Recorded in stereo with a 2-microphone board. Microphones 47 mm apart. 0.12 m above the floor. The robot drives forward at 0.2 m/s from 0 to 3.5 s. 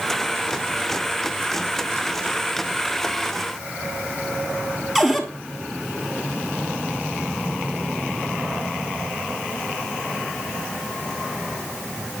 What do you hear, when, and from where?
5.0 s a cupboard door: centre (ahead or behind), 0.9 m